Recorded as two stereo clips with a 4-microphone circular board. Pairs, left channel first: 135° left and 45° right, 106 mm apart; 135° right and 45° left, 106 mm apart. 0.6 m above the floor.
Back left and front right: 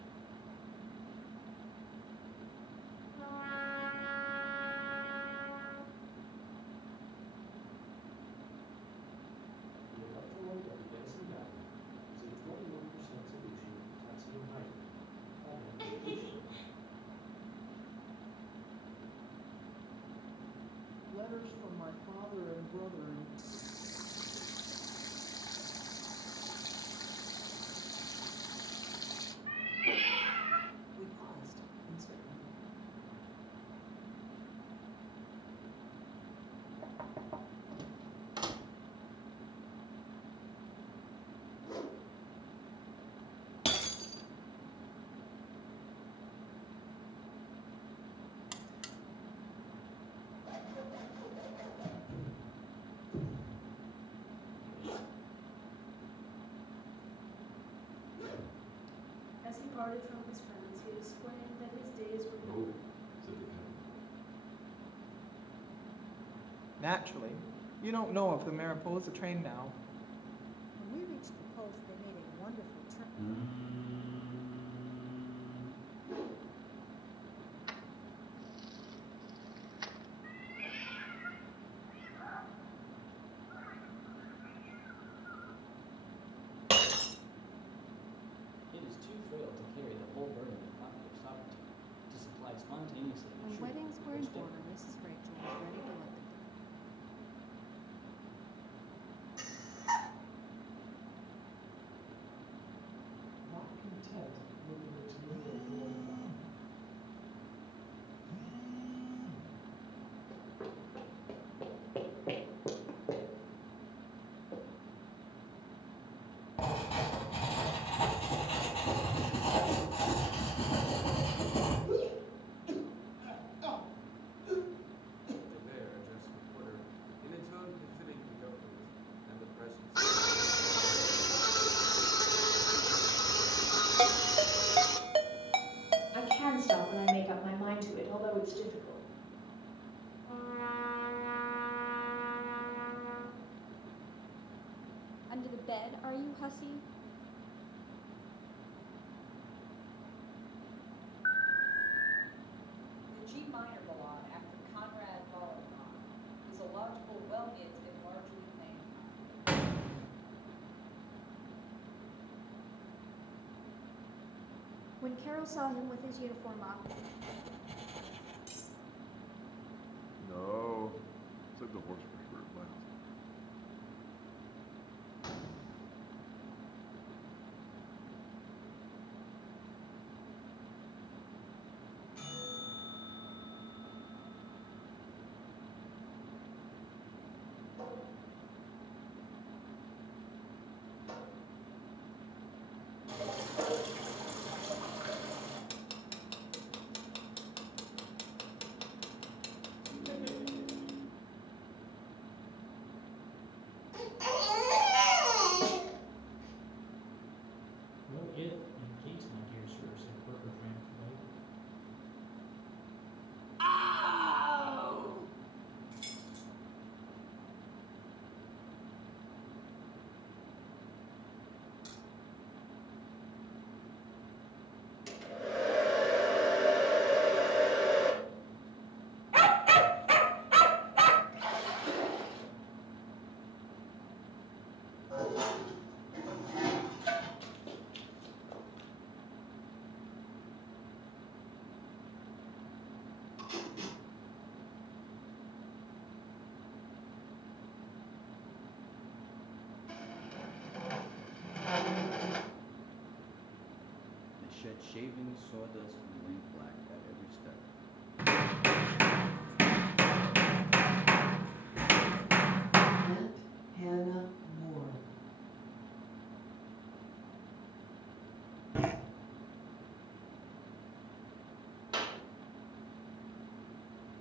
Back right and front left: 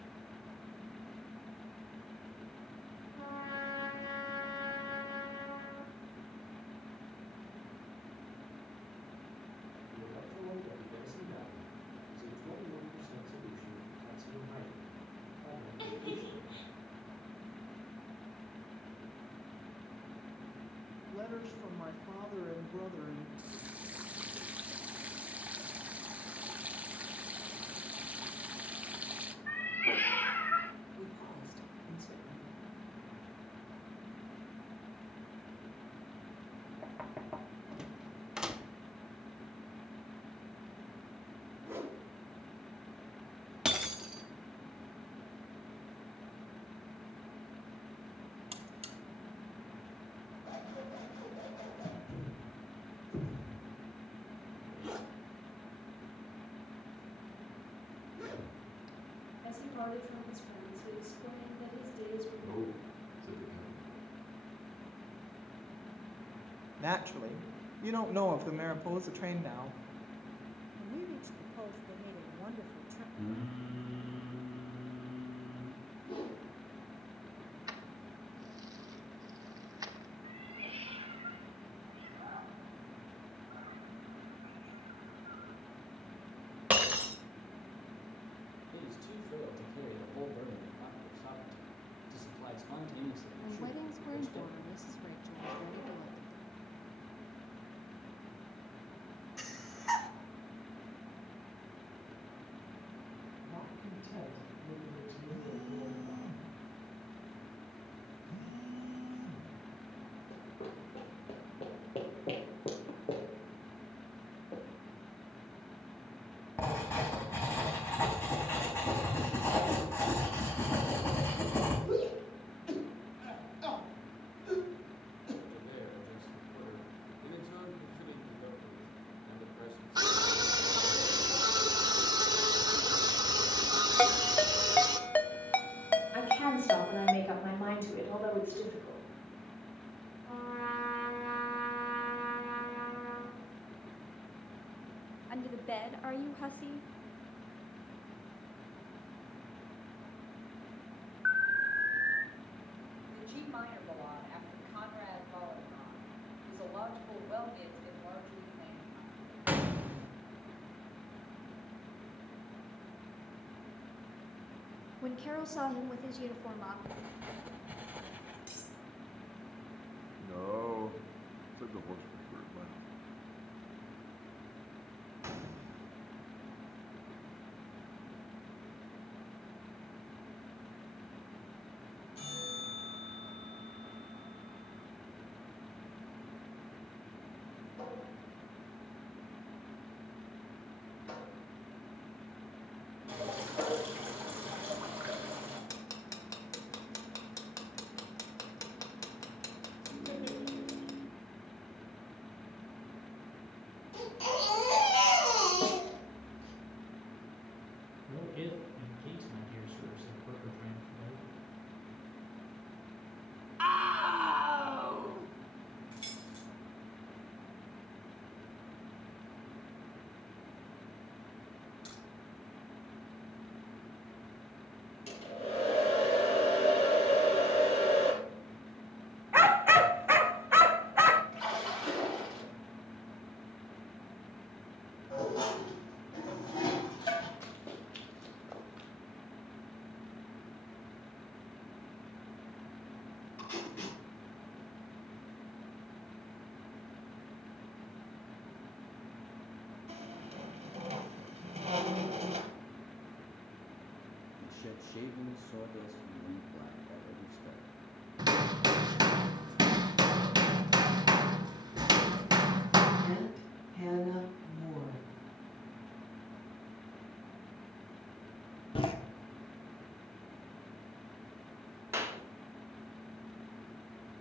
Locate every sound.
3.1 s a trumpet: 170° left, 3.5 m
9.9 s a man speaking: 40° right, 6.5 m
15.8 s a giggle: 175° right, 2.5 m
21.1 s a woman speaking: 45° right, 0.9 m
23.4 s a running tap: 115° left, 0.6 m
29.5 s a cat meowing: 65° right, 0.5 m
31.0 s a woman speaking: 105° right, 1.9 m
36.8 s knocking: 35° right, 0.6 m
41.7 s a whoosh: 105° left, 0.9 m
43.6 s breaking glass: 130° left, 1.4 m
48.5 s a buzzer: 35° left, 0.9 m
50.5 s scissors: 85° right, 3.5 m
52.1 s a thud: 165° left, 4.5 m
54.4 s a zipper: 125° left, 1.7 m
59.4 s a woman speaking: 105° right, 3.5 m
62.4 s a man speaking: 15° right, 4 m
66.8 s a woman speaking: 10° left, 0.8 m
70.8 s a woman speaking: 95° left, 0.7 m
73.2 s singing: 140° left, 5 m
76.0 s a whoosh: 115° right, 1.9 m
77.7 s keys jangling: 5° right, 0.9 m
80.2 s a cat meowing: 55° left, 0.7 m
86.7 s breaking glass: 30° right, 1.7 m
88.7 s a man speaking: 90° right, 2 m
93.4 s a woman speaking: 95° right, 0.7 m
95.3 s a squeak: 50° right, 3 m
99.4 s breathing: 45° right, 1.3 m
103.4 s a woman speaking: 65° right, 4 m
105.3 s a phone buzzing: 145° right, 3.5 m
110.3 s running footsteps: 125° right, 2 m; by 114.6 s straight behind, 3 m
116.6 s writing: 155° left, 3 m
121.8 s a shout: 50° right, 3.5 m
125.5 s a man speaking: 100° right, 2 m
129.9 s a scream: 90° left, 1.2 m
134.0 s a ringtone: 60° right, 0.5 m
136.1 s a woman speaking: 155° left, 4.5 m
140.2 s a trumpet: 145° left, 5.5 m
145.3 s a woman speaking: 155° left, 0.8 m
151.2 s an alarm: 110° left, 0.6 m
153.1 s a woman speaking: 30° right, 2.5 m
159.5 s a gunshot: 5° left, 0.8 m
165.0 s a woman speaking: 55° right, 1.1 m
166.8 s writing: 30° right, 0.9 m
168.5 s cutlery clinking: 120° left, 1.7 m
170.2 s a man speaking: 80° left, 0.6 m
175.2 s a gunshot: 100° left, 0.6 m
182.2 s a bell: 150° right, 3.5 m
187.8 s a cupboard door: 55° right, 7 m
193.1 s dripping: 25° right, 2.5 m
195.7 s ticking: 165° left, 1.4 m
199.9 s laughter: 90° right, 2 m
203.9 s a baby crying: 110° right, 4 m
205.6 s a snare drum: 170° right, 2.5 m
208.1 s a man speaking: 120° left, 2.5 m
213.6 s a scream: 30° right, 1.0 m
215.9 s keys jangling: 90° right, 3.5 m
221.8 s a crack: 175° right, 7 m
225.1 s a hair dryer: 135° right, 4 m
229.3 s a dog barking: 25° right, 0.7 m
231.3 s a splash: 50° right, 7 m
235.1 s dishes clattering: 90° right, 2.5 m
237.4 s running footsteps: 155° left, 2.5 m; by 238.9 s 125° left, 3 m
243.4 s tape being pulled: 65° right, 6 m
249.9 s a squeak: 55° left, 1.1 m
254.4 s a man speaking: 125° right, 0.9 m
258.2 s hammering: 20° left, 0.6 m
263.0 s a woman speaking: 140° left, 4.5 m
268.8 s a door slam: 115° right, 1.1 m
271.9 s a clap: 15° right, 1.2 m